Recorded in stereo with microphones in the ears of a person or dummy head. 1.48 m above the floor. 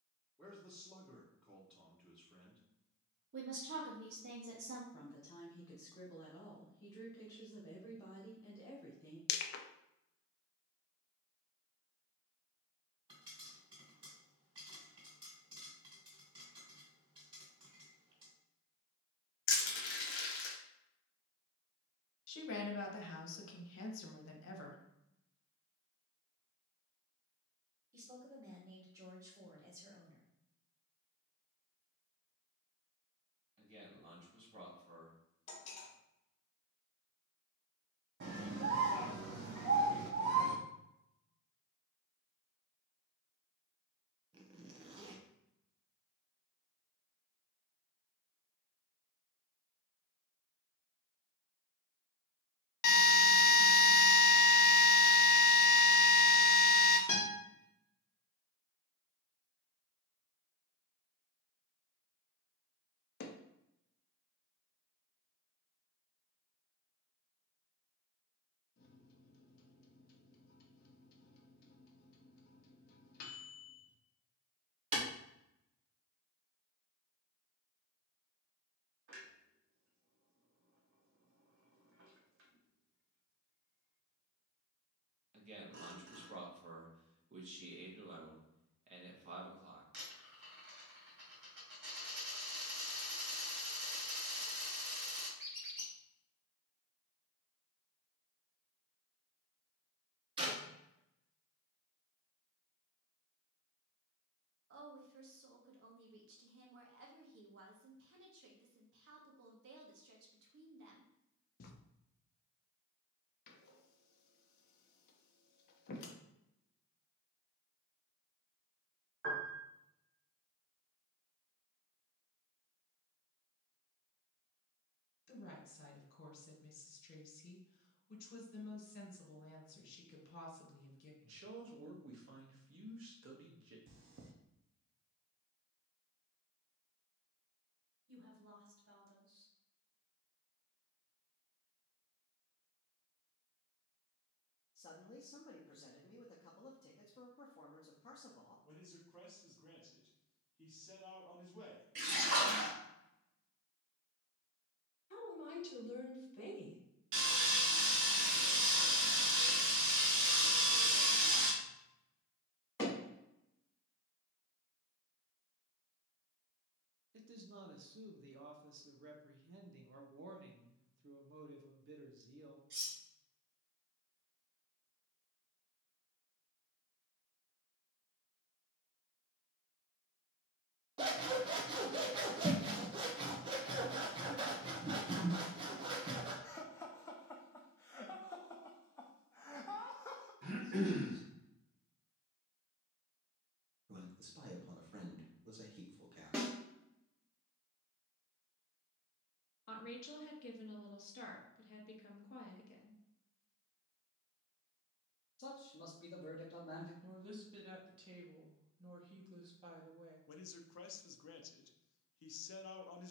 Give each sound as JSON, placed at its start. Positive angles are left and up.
{"t": 0.4, "sound": "a man speaking", "side_deg": 0, "distance_m": 1.0}
{"t": 3.3, "sound": "a woman speaking", "side_deg": -65, "distance_m": 1.0}
{"t": 4.9, "sound": "a woman speaking", "side_deg": 20, "distance_m": 1.2}
{"t": 9.3, "sound": "crushing", "side_deg": 65, "distance_m": 0.5}
{"t": 13.1, "sound": "a pop", "side_deg": -25, "distance_m": 2.0}
{"t": 19.5, "sound": "crushing", "side_deg": 60, "distance_m": 1.0}
{"t": 22.3, "sound": "a woman speaking", "side_deg": 85, "distance_m": 1.1}
{"t": 27.9, "sound": "a woman speaking", "side_deg": -20, "distance_m": 1.3}
{"t": 33.6, "sound": "a man speaking", "side_deg": -25, "distance_m": 1.8}
{"t": 35.5, "sound": "cutlery clinking", "side_deg": 45, "distance_m": 1.4}
{"t": 38.2, "sound": "a scream", "side_deg": -55, "distance_m": 0.7}
{"t": 44.3, "sound": "a zipper", "side_deg": -30, "distance_m": 0.6}
{"t": 52.8, "sound": "a drill", "side_deg": 50, "distance_m": 0.9}
{"t": 57.1, "sound": "a guitar", "side_deg": 15, "distance_m": 1.0}
{"t": 63.2, "sound": "hammering", "side_deg": 50, "distance_m": 0.6}
{"t": 68.8, "sound": "a microwave", "side_deg": 60, "distance_m": 0.9}
{"t": 74.9, "sound": "a clap", "side_deg": -35, "distance_m": 1.4}
{"t": 79.1, "sound": "a clunk", "side_deg": -70, "distance_m": 0.8}
{"t": 85.3, "sound": "a man speaking", "side_deg": -40, "distance_m": 1.1}
{"t": 89.9, "sound": "a dropped coin", "side_deg": -60, "distance_m": 1.8}
{"t": 95.4, "sound": "a squeak", "side_deg": -15, "distance_m": 1.7}
{"t": 100.4, "sound": "a clap", "side_deg": -30, "distance_m": 1.2}
{"t": 104.7, "sound": "a woman speaking", "side_deg": -70, "distance_m": 1.0}
{"t": 111.6, "sound": "writing", "side_deg": 50, "distance_m": 0.6}
{"t": 113.5, "sound": "a door slam", "side_deg": 55, "distance_m": 0.7}
{"t": 119.2, "sound": "a piano", "side_deg": -60, "distance_m": 0.9}
{"t": 125.3, "sound": "a woman speaking", "side_deg": 60, "distance_m": 1.5}
{"t": 131.2, "sound": "a man speaking", "side_deg": -75, "distance_m": 0.9}
{"t": 133.9, "sound": "chewing", "side_deg": -60, "distance_m": 0.6}
{"t": 138.1, "sound": "a woman speaking", "side_deg": -80, "distance_m": 1.6}
{"t": 144.8, "sound": "a man speaking", "side_deg": 30, "distance_m": 0.6}
{"t": 148.7, "sound": "a man speaking", "side_deg": 0, "distance_m": 1.0}
{"t": 151.9, "sound": "a splash", "side_deg": -60, "distance_m": 1.7}
{"t": 155.1, "sound": "a woman speaking", "side_deg": 50, "distance_m": 1.4}
{"t": 157.1, "sound": "sawing", "side_deg": -75, "distance_m": 1.1}
{"t": 162.8, "sound": "hammering", "side_deg": 15, "distance_m": 1.3}
{"t": 167.1, "sound": "a man speaking", "side_deg": -65, "distance_m": 0.7}
{"t": 172.7, "sound": "cutlery clinking", "side_deg": -60, "distance_m": 1.5}
{"t": 181.0, "sound": "scissors", "side_deg": -30, "distance_m": 0.7}
{"t": 186.4, "sound": "laughter", "side_deg": 10, "distance_m": 0.6}
{"t": 190.4, "sound": "throat clearing", "side_deg": -60, "distance_m": 1.8}
{"t": 193.9, "sound": "a man speaking", "side_deg": -55, "distance_m": 1.0}
{"t": 196.3, "sound": "a snare drum", "side_deg": -5, "distance_m": 1.0}
{"t": 199.7, "sound": "a woman speaking", "side_deg": 50, "distance_m": 0.8}
{"t": 205.4, "sound": "a man speaking", "side_deg": 50, "distance_m": 1.0}
{"t": 207.0, "sound": "a woman speaking", "side_deg": -30, "distance_m": 1.1}
{"t": 210.3, "sound": "a man speaking", "side_deg": 80, "distance_m": 0.6}